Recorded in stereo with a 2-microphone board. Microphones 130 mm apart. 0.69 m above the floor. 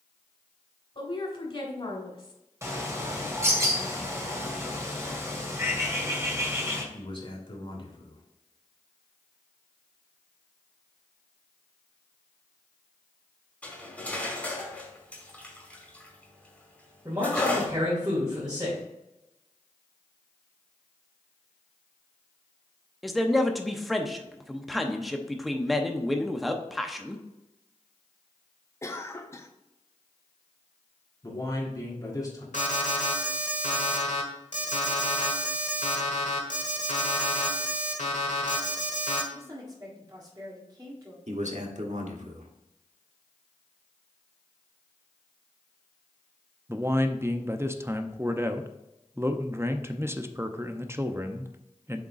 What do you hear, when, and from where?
0.9 s a woman speaking: 45° left (ahead or behind), 2.5 m
2.6 s a bird: 20° right (ahead or behind), 1.7 m
6.9 s a man speaking: 45° left (ahead or behind), 2.5 m
13.6 s cutlery clinking: 10° left (ahead or behind), 1.9 m
17.1 s a man speaking: 30° right (ahead or behind), 2 m
23.0 s a man speaking: centre (ahead or behind), 0.7 m
28.8 s a cough: 20° left (ahead or behind), 0.5 m
31.2 s a man speaking: 30° left (ahead or behind), 1.6 m
32.5 s an alarm: 70° left (ahead or behind), 1.8 m
39.3 s a woman speaking: 30° right (ahead or behind), 1.8 m
41.3 s a man speaking: 65° right (ahead or behind), 1.3 m
46.7 s a man speaking: 20° right (ahead or behind), 0.6 m